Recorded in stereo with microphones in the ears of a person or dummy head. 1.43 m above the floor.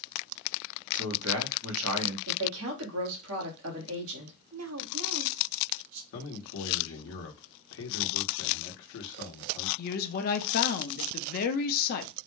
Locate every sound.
0.9 s a man speaking: 75° right (ahead or behind), 1.5 m
2.3 s a woman speaking: 85° right, 1.8 m
4.5 s a woman speaking: 75° right (ahead or behind), 0.8 m
6.1 s a man speaking: 80° left, 1.0 m
9.8 s a woman speaking: 50° left (ahead or behind), 0.9 m